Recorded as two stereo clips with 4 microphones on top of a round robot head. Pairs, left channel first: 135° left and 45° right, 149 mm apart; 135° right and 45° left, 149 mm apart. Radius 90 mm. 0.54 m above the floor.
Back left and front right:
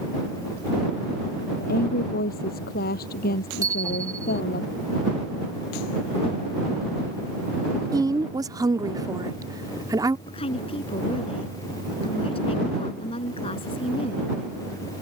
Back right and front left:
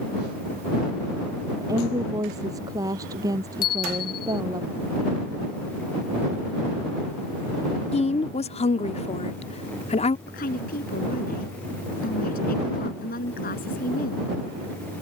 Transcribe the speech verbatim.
Angry voices clashed against each other and fell like... Ian was hungry for it, and I... What kind of people were they? And where did they belong among the classes he knew?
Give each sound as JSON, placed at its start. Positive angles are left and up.
{"t": 1.6, "sound": "a woman speaking", "azimuth_deg": 115}
{"t": 3.6, "sound": "a bicycle bell", "azimuth_deg": -115}
{"t": 7.9, "sound": "a woman speaking", "azimuth_deg": -105}
{"t": 10.3, "sound": "a woman speaking", "azimuth_deg": -170}